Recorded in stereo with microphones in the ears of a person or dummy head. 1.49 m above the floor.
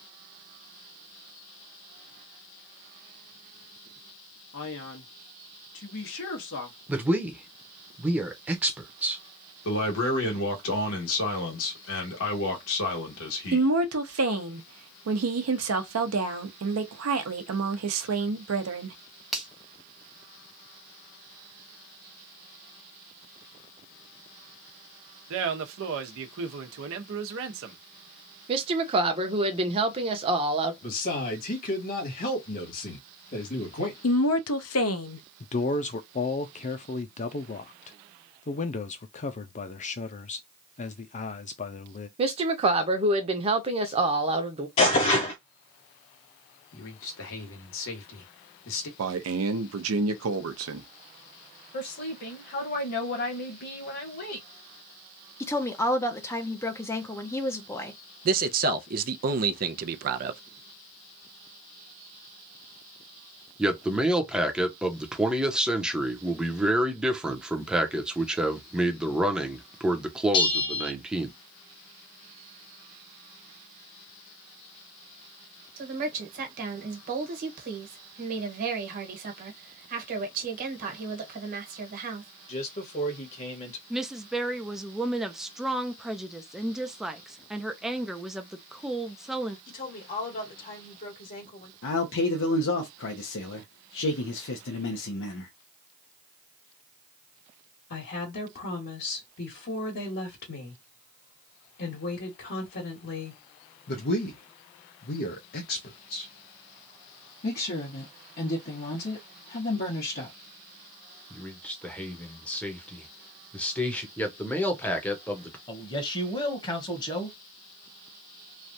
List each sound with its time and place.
4.5 s a man speaking: 75° left (ahead or behind), 1.2 m
6.9 s a man speaking: 10° right (ahead or behind), 0.7 m
9.7 s a man speaking: 75° left (ahead or behind), 1.6 m
13.5 s a woman speaking: 85° right, 0.8 m
19.3 s a finger snap: centre (ahead or behind), 0.9 m
25.3 s a man speaking: 75° right (ahead or behind), 0.9 m
28.5 s a woman speaking: 30° right (ahead or behind), 0.9 m
30.8 s a man speaking: 50° left (ahead or behind), 1.9 m
34.0 s a woman speaking: 75° left (ahead or behind), 0.6 m
35.4 s a man speaking: 35° left (ahead or behind), 0.5 m
42.2 s a woman speaking: 35° right (ahead or behind), 0.7 m
44.8 s tearing paper: 30° left (ahead or behind), 0.6 m
46.7 s a man speaking: 80° left, 1.5 m
49.0 s a man speaking: 85° right, 0.7 m
51.7 s a woman speaking: 50° left (ahead or behind), 1.1 m
55.4 s a woman speaking: 20° left (ahead or behind), 0.8 m
58.2 s a man speaking: 50° right (ahead or behind), 0.5 m
63.6 s a man speaking: centre (ahead or behind), 0.8 m
70.3 s a bell: 30° left (ahead or behind), 1.0 m
75.8 s a woman speaking: 50° right (ahead or behind), 1.4 m
82.5 s a man speaking: 40° left (ahead or behind), 1.5 m
83.9 s a woman speaking: centre (ahead or behind), 0.6 m
89.7 s a woman speaking: 55° left (ahead or behind), 1.7 m
91.8 s a man speaking: 75° left (ahead or behind), 0.8 m
97.9 s a woman speaking: 60° left (ahead or behind), 1.6 m
103.9 s a man speaking: 55° left (ahead or behind), 0.7 m
107.4 s a woman speaking: 60° left (ahead or behind), 1.3 m
111.3 s a man speaking: 10° left (ahead or behind), 1.0 m
114.2 s a man speaking: 15° left (ahead or behind), 1.0 m
115.7 s a man speaking: 30° left (ahead or behind), 1.3 m